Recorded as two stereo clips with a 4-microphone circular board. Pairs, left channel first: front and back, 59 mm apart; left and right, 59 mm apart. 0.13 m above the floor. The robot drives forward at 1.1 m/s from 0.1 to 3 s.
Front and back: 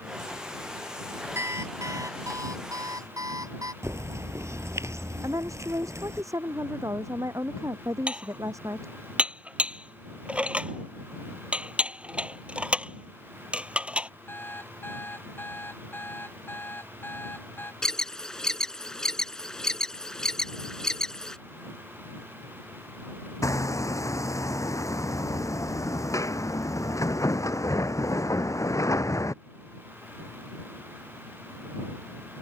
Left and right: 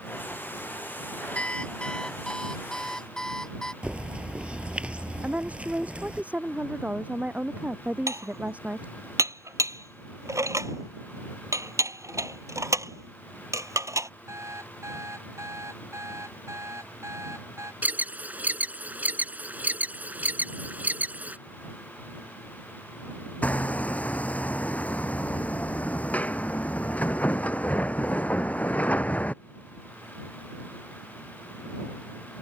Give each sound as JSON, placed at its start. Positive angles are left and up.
{"t": 1.4, "sound": "an alarm clock", "azimuth_deg": 155}
{"t": 3.8, "sound": "a bird", "azimuth_deg": -155}
{"t": 5.2, "sound": "a woman speaking", "azimuth_deg": -155}
{"t": 8.1, "sound": "dishes clattering", "azimuth_deg": -110}
{"t": 14.3, "sound": "an alarm clock", "azimuth_deg": -55}
{"t": 17.8, "sound": "an alarm", "azimuth_deg": -65}
{"t": 23.4, "sound": "hammering", "azimuth_deg": 25}